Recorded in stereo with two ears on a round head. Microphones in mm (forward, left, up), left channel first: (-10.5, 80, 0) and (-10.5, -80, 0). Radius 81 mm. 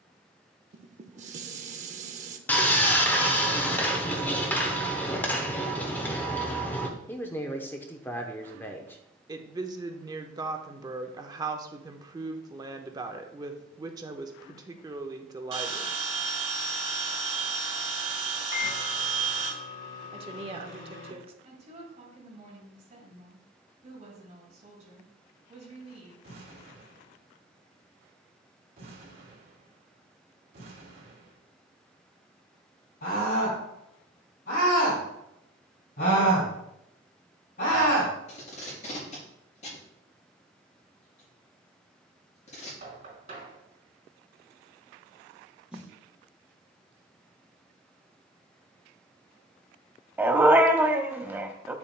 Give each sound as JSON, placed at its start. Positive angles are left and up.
{"t": 0.7, "sound": "dishes clattering", "side_deg": -40, "distance_m": 0.7}
{"t": 2.5, "sound": "sawing", "side_deg": 10, "distance_m": 0.9}
{"t": 7.1, "sound": "a man speaking", "side_deg": 10, "distance_m": 0.7}
{"t": 9.3, "sound": "a woman speaking", "side_deg": -20, "distance_m": 0.7}
{"t": 15.5, "sound": "a bell", "side_deg": -35, "distance_m": 1.8}
{"t": 18.5, "sound": "a microwave", "side_deg": 70, "distance_m": 3.0}
{"t": 20.1, "sound": "a woman speaking", "side_deg": -30, "distance_m": 0.8}
{"t": 21.4, "sound": "a woman speaking", "side_deg": -40, "distance_m": 3.5}
{"t": 26.2, "sound": "an explosion", "side_deg": -60, "distance_m": 2.5}
{"t": 33.0, "sound": "a scream", "side_deg": 50, "distance_m": 4.5}
{"t": 38.3, "sound": "tape being pulled", "side_deg": 40, "distance_m": 4.5}
{"t": 42.8, "sound": "knocking", "side_deg": -45, "distance_m": 4.5}
{"t": 45.7, "sound": "a snare drum", "side_deg": -5, "distance_m": 3.5}
{"t": 50.2, "sound": "a dog barking", "side_deg": -10, "distance_m": 0.8}